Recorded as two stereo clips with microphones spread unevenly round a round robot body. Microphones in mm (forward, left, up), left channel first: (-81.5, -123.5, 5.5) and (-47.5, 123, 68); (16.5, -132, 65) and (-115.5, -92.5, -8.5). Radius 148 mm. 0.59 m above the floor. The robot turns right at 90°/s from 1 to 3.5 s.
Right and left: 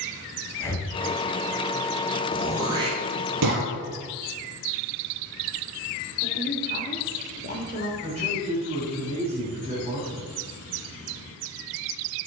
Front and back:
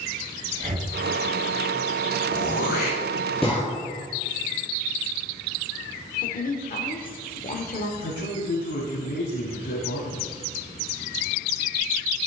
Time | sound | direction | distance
0.6 | breathing | 175° right | 3.5 m
2.3 | throat clearing | 35° right | 3 m
6.2 | a woman speaking | 50° right | 2 m
8.0 | a man speaking | 10° left | 5 m